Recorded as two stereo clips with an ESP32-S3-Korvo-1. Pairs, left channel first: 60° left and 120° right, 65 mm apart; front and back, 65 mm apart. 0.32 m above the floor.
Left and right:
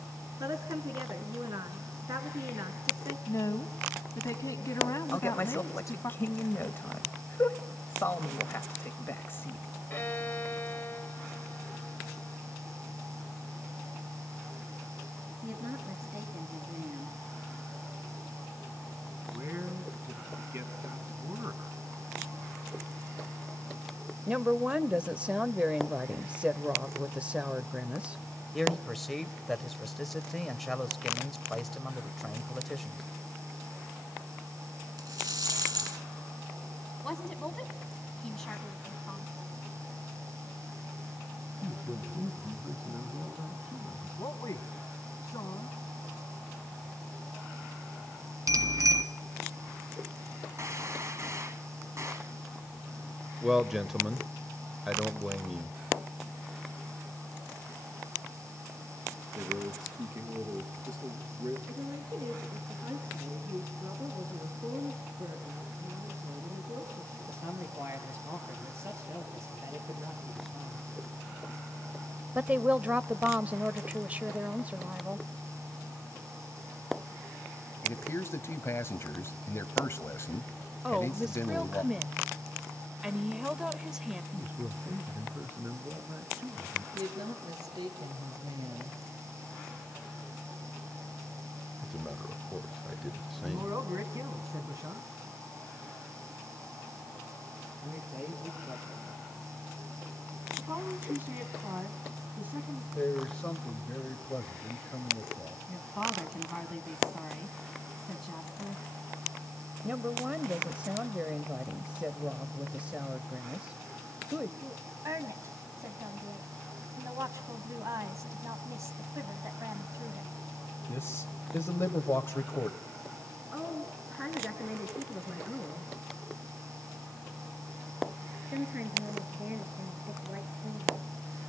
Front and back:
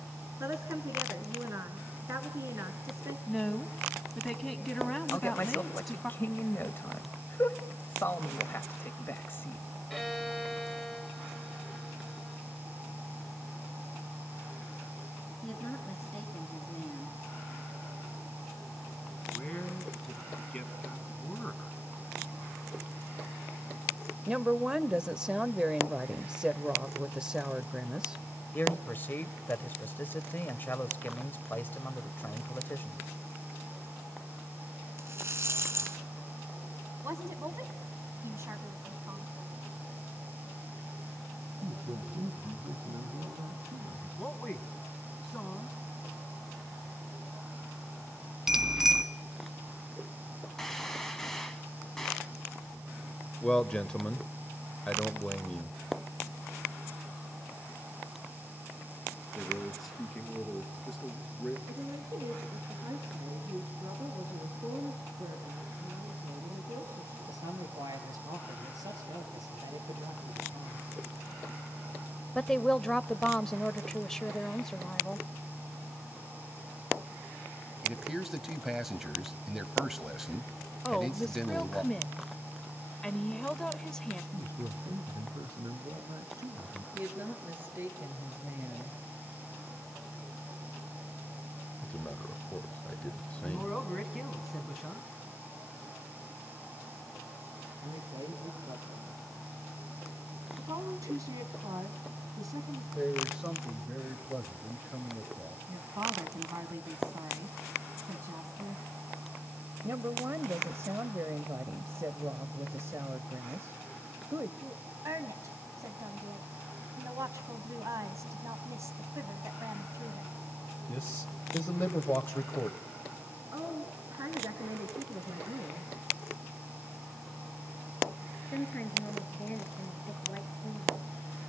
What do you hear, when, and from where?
0.4 s a woman speaking: 135° right, 5 m
3.3 s a woman speaking: 85° left, 3 m
5.1 s a woman speaking: 30° left, 1.8 m
9.9 s a violin: 85° left, 1.6 m
15.4 s a woman speaking: 80° right, 5 m
19.3 s a man speaking: 80° right, 3 m
24.3 s a woman speaking: 140° right, 0.9 m
28.5 s a man speaking: 25° right, 1.3 m
35.0 s a rattle: 130° right, 1.1 m
37.0 s a woman speaking: 140° left, 3 m
41.6 s a man speaking: 165° left, 4 m
44.2 s a man speaking: 85° left, 2 m
48.5 s a bicycle bell: 95° right, 2.5 m
50.6 s a gunshot: 85° right, 1.8 m
53.4 s a man speaking: 50° right, 1.0 m
59.4 s a man speaking: 85° right, 4.5 m
61.7 s a woman speaking: 155° right, 5 m
67.3 s a man speaking: 170° right, 6.5 m
72.3 s a woman speaking: 75° right, 1.0 m
77.8 s a man speaking: 95° left, 1.3 m
80.8 s a woman speaking: 60° right, 1.1 m
84.3 s a man speaking: straight behind, 4 m
86.9 s a woman speaking: 120° right, 6.5 m
91.8 s a man speaking: 30° right, 0.9 m
93.4 s a man speaking: 90° right, 3.5 m
97.8 s a man speaking: 175° left, 6.5 m
100.6 s a woman speaking: straight behind, 3.5 m
103.0 s a man speaking: 120° left, 1.5 m
105.7 s a woman speaking: 150° left, 2.5 m
109.8 s a woman speaking: 175° left, 1.1 m
114.6 s a woman speaking: 150° right, 3 m
120.9 s a man speaking: 40° left, 1.2 m
123.5 s a woman speaking: 160° left, 4.5 m
128.5 s a woman speaking: 65° right, 5 m